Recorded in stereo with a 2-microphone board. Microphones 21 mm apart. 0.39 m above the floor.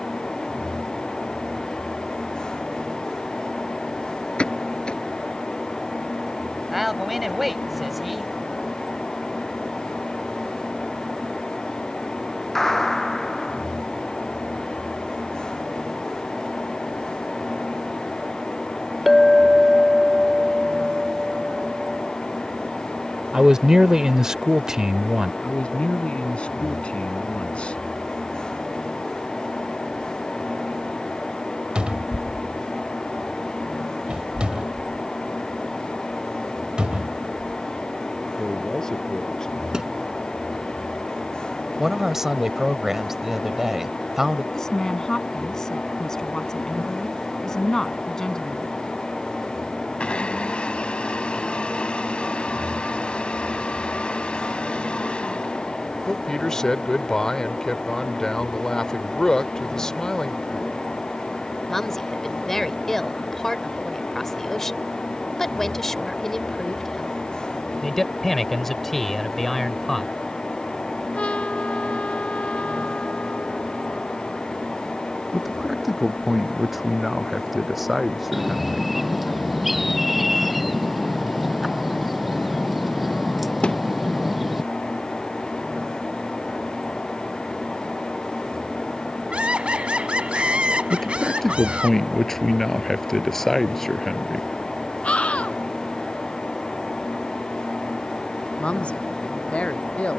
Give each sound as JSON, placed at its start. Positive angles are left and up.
{"t": 4.4, "sound": "a pop", "side_deg": 60}
{"t": 6.7, "sound": "a man speaking", "side_deg": -10}
{"t": 12.6, "sound": "a gunshot", "side_deg": 15}
{"t": 19.1, "sound": "a clink", "side_deg": -10}
{"t": 23.3, "sound": "a man speaking", "side_deg": -35}
{"t": 25.4, "sound": "a man speaking", "side_deg": 75}
{"t": 31.8, "sound": "a cupboard door", "side_deg": -60}
{"t": 38.4, "sound": "a man speaking", "side_deg": 40}
{"t": 39.7, "sound": "a thud", "side_deg": -45}
{"t": 41.8, "sound": "a woman speaking", "side_deg": -25}
{"t": 44.5, "sound": "a woman speaking", "side_deg": 35}
{"t": 50.0, "sound": "a blender", "side_deg": 65}
{"t": 56.1, "sound": "a man speaking", "side_deg": 30}
{"t": 61.7, "sound": "a woman speaking", "side_deg": 15}
{"t": 67.8, "sound": "a man speaking", "side_deg": 15}
{"t": 71.1, "sound": "a trumpet", "side_deg": 85}
{"t": 75.3, "sound": "a man speaking", "side_deg": 0}
{"t": 78.3, "sound": "a bird", "side_deg": -10}
{"t": 83.6, "sound": "a thud", "side_deg": 65}
{"t": 89.3, "sound": "laughter", "side_deg": -70}
{"t": 90.9, "sound": "a man speaking", "side_deg": 20}
{"t": 95.0, "sound": "a scream", "side_deg": 80}
{"t": 98.6, "sound": "a woman speaking", "side_deg": 80}